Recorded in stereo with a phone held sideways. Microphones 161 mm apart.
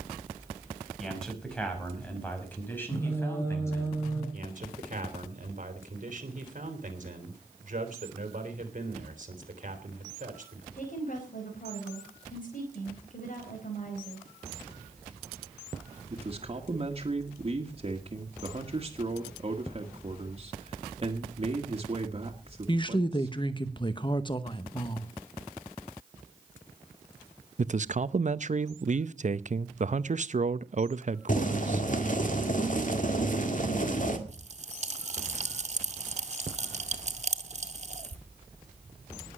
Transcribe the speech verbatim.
He entered the cavern, and by the condition he found things in, he entered the cavern, and by the condition he found things in, judged that nobody had been there since the captain had fetched the... Take in breath like a prodigal, and speaking, give it out like a miser. With this complimentary leave-taking, the hunter strode out of headquarters and made his way back to the Usually place. They drink and play cards all night long. With this complimentary leave-taking, the hunter strode out of headquarters.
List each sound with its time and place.
1.0 s a man speaking: centre (ahead or behind), 4.5 m; by 3.9 s 20° left (ahead or behind), 5.5 m
2.9 s singing: 20° left (ahead or behind), 7 m
4.3 s a man speaking: 55° right (ahead or behind), 3.5 m
10.7 s a woman speaking: 60° left (ahead or behind), 4.5 m
16.1 s a man speaking: 35° right (ahead or behind), 1.6 m
22.7 s a woman speaking: 30° left (ahead or behind), 0.9 m
27.6 s a man speaking: 50° right (ahead or behind), 0.6 m
31.3 s boiling: 55° left (ahead or behind), 1.9 m
34.3 s a pop: 45° right (ahead or behind), 1.4 m